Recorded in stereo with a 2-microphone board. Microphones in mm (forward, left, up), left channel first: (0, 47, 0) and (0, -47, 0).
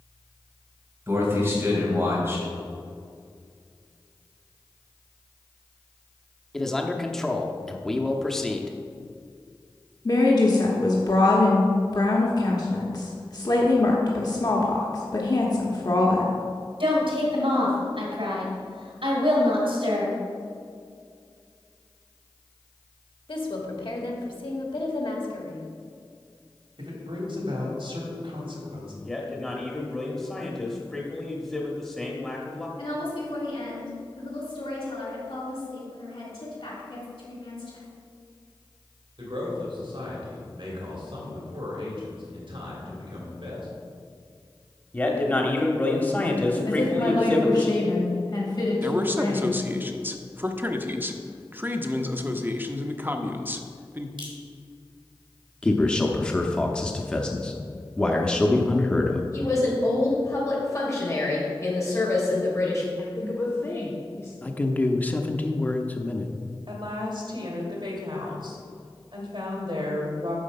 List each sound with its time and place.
1.1 s a man speaking: 25° right (ahead or behind), 3 m
6.5 s a man speaking: 5° left (ahead or behind), 0.8 m
10.1 s a woman speaking: 45° left (ahead or behind), 0.9 m
16.8 s a woman speaking: 70° right (ahead or behind), 2.0 m
23.3 s a woman speaking: 65° left (ahead or behind), 1.7 m
26.8 s a man speaking: 65° right (ahead or behind), 2.5 m
29.0 s a man speaking: 5° left (ahead or behind), 1.2 m
32.8 s a woman speaking: 80° left, 3.5 m
39.2 s a man speaking: 65° right (ahead or behind), 2.5 m
44.9 s a man speaking: 20° left (ahead or behind), 1.3 m
46.6 s a woman speaking: 45° left (ahead or behind), 3 m
48.8 s a man speaking: 20° right (ahead or behind), 0.6 m
54.2 s dripping: 60° right (ahead or behind), 3 m
55.6 s a man speaking: 10° left (ahead or behind), 0.7 m
59.3 s a woman speaking: 35° left (ahead or behind), 3 m
63.0 s a woman speaking: 30° left (ahead or behind), 1.1 m
64.4 s a man speaking: 20° left (ahead or behind), 0.6 m
66.7 s a woman speaking: 60° right (ahead or behind), 2 m